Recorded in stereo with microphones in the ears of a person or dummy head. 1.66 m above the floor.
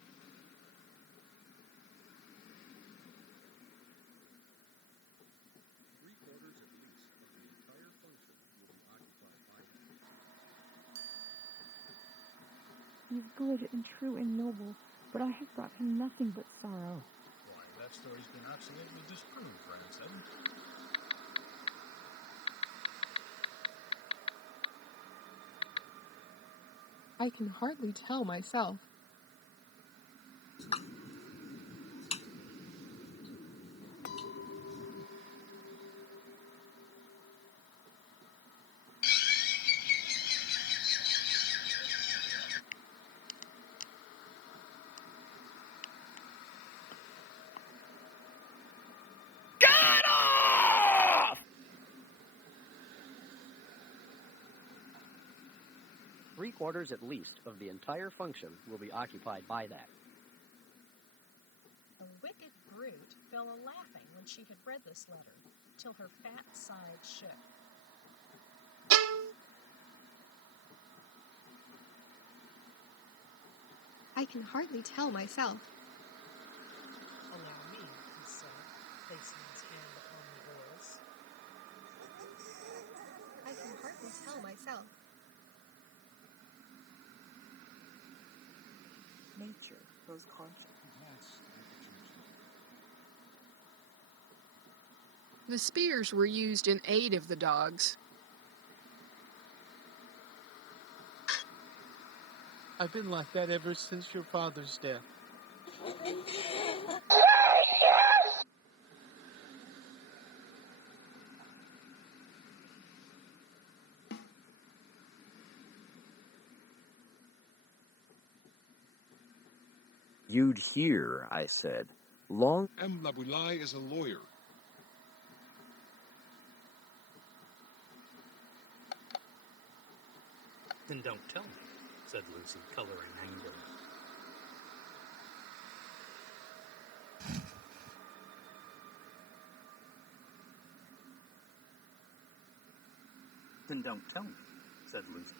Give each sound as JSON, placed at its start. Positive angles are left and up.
{"t": 6.0, "sound": "a man speaking", "side_deg": -65}
{"t": 10.9, "sound": "a chime", "side_deg": -60}
{"t": 13.1, "sound": "a woman speaking", "side_deg": -10}
{"t": 17.4, "sound": "a man speaking", "side_deg": 75}
{"t": 20.4, "sound": "typing on a keyboard", "side_deg": 35}
{"t": 27.2, "sound": "a woman speaking", "side_deg": 25}
{"t": 30.6, "sound": "a pop", "side_deg": 35}
{"t": 34.0, "sound": "a clink", "side_deg": 60}
{"t": 39.0, "sound": "a bird", "side_deg": 60}
{"t": 42.7, "sound": "a crack", "side_deg": 45}
{"t": 49.6, "sound": "a shout", "side_deg": 10}
{"t": 56.4, "sound": "a man speaking", "side_deg": -5}
{"t": 62.0, "sound": "a woman speaking", "side_deg": 85}
{"t": 68.9, "sound": "a violin", "side_deg": -80}
{"t": 74.2, "sound": "a woman speaking", "side_deg": 80}
{"t": 77.3, "sound": "a woman speaking", "side_deg": 45}
{"t": 81.8, "sound": "a squeak", "side_deg": -60}
{"t": 83.5, "sound": "a woman speaking", "side_deg": -65}
{"t": 89.3, "sound": "a woman speaking", "side_deg": -15}
{"t": 90.8, "sound": "a man speaking", "side_deg": 30}
{"t": 95.5, "sound": "a woman speaking", "side_deg": -65}
{"t": 101.3, "sound": "a door slam", "side_deg": 80}
{"t": 102.8, "sound": "a man speaking", "side_deg": -25}
{"t": 105.7, "sound": "a squeak", "side_deg": 30}
{"t": 107.1, "sound": "a scream", "side_deg": -15}
{"t": 114.1, "sound": "a snare drum", "side_deg": 60}
{"t": 120.3, "sound": "a man speaking", "side_deg": 15}
{"t": 122.8, "sound": "a man speaking", "side_deg": 60}
{"t": 128.9, "sound": "an alarm clock", "side_deg": 65}
{"t": 130.9, "sound": "a man speaking", "side_deg": -45}
{"t": 137.2, "sound": "a thud", "side_deg": -55}
{"t": 143.7, "sound": "a man speaking", "side_deg": 20}